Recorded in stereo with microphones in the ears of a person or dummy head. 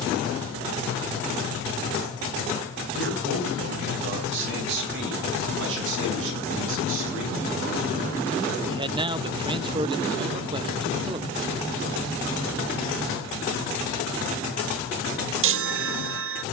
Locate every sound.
2.9 s a man speaking: 60° right (ahead or behind), 7 m; by 8.2 s 85° right, 5.5 m
8.7 s a man speaking: 20° right (ahead or behind), 0.5 m
15.4 s a chime: 55° right (ahead or behind), 0.6 m